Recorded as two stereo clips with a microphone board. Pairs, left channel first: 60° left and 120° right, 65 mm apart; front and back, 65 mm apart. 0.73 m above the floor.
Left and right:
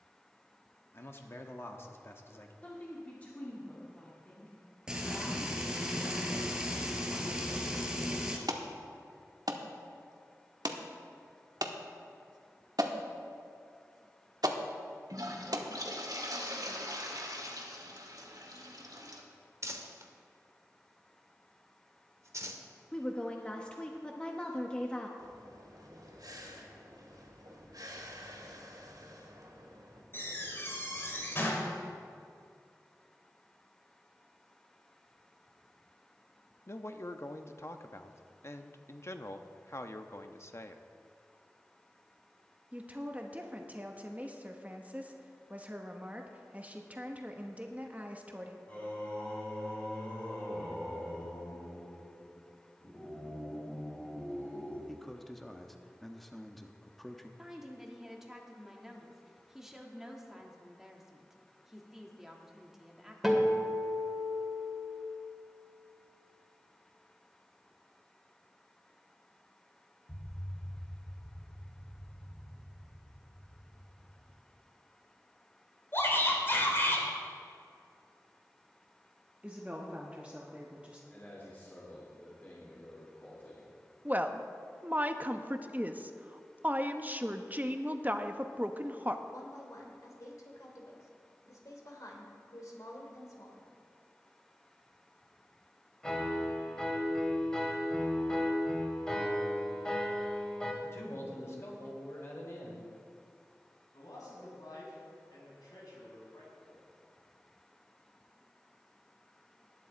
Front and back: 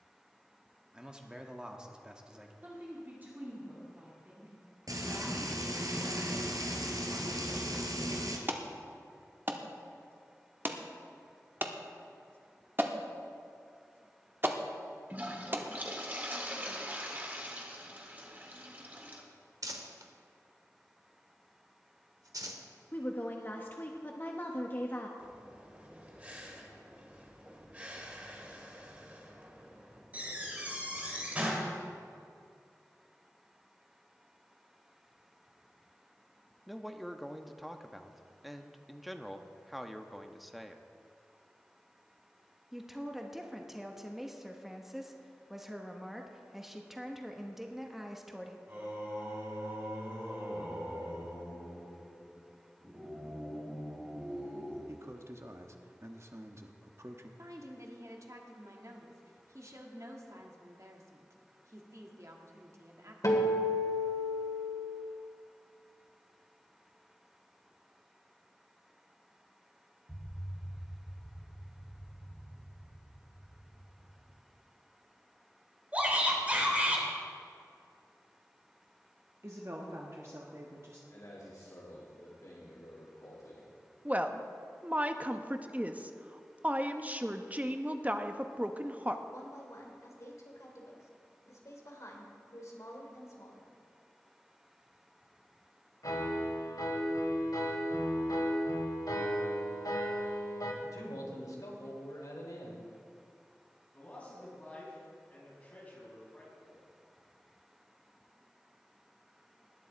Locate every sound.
0.9 s a man speaking: 105° left, 1.2 m
2.6 s a woman speaking: 125° left, 2.5 m
4.9 s frying: 165° left, 2 m
8.5 s an alarm: 125° right, 1.0 m
15.1 s a toilet flushing: 120° right, 1.8 m
19.6 s crumpling: 160° right, 1.4 m
22.9 s a woman speaking: straight ahead, 0.9 m
25.2 s breathing: 115° right, 1.9 m
30.1 s a door slam: 115° left, 2.5 m
36.7 s a man speaking: 90° left, 0.7 m
42.7 s a woman speaking: 100° right, 1.0 m
48.7 s singing: 125° left, 6 m
54.9 s a man speaking: 150° left, 0.9 m
57.4 s a woman speaking: 155° left, 1.6 m
63.2 s a guitar: 30° right, 1.9 m
70.1 s an explosion: 90° left, 2.0 m
75.9 s a shout: 115° left, 3 m
79.4 s a woman speaking: straight behind, 1.2 m
81.1 s a man speaking: 5° left, 2.5 m
84.0 s a woman speaking: 145° right, 0.7 m
89.3 s a woman speaking: 35° left, 3 m
96.0 s a piano: 20° right, 1.7 m
100.8 s a man speaking: 15° left, 3 m
103.9 s a man speaking: 65° left, 5.5 m